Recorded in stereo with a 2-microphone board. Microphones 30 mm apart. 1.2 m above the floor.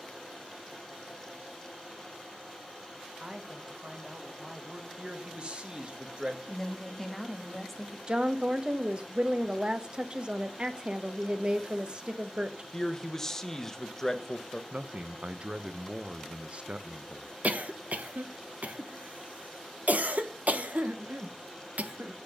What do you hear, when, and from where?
3.2 s a man speaking: 30° right (ahead or behind), 1.4 m
5.0 s a man speaking: 35° right (ahead or behind), 1.5 m
6.5 s a woman speaking: 5° left (ahead or behind), 1.6 m
8.1 s a woman speaking: 30° right (ahead or behind), 1.1 m
12.7 s a man speaking: 15° left (ahead or behind), 1.1 m
14.7 s a man speaking: 45° right (ahead or behind), 0.6 m
17.4 s a cough: 70° right (ahead or behind), 1.2 m